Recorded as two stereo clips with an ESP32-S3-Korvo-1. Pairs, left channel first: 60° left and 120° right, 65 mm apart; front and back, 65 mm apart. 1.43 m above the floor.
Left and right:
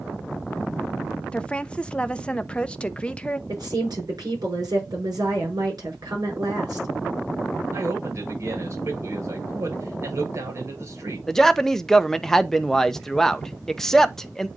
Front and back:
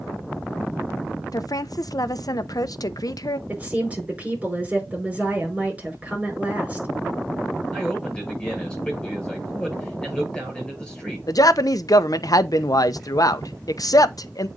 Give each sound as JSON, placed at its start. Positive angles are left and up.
{"t": 1.3, "sound": "a woman speaking", "azimuth_deg": -15, "distance_m": 0.6}
{"t": 3.5, "sound": "a woman speaking", "azimuth_deg": -110, "distance_m": 5.0}
{"t": 7.7, "sound": "a man speaking", "azimuth_deg": -75, "distance_m": 6.0}
{"t": 11.3, "sound": "a man speaking", "azimuth_deg": -25, "distance_m": 0.6}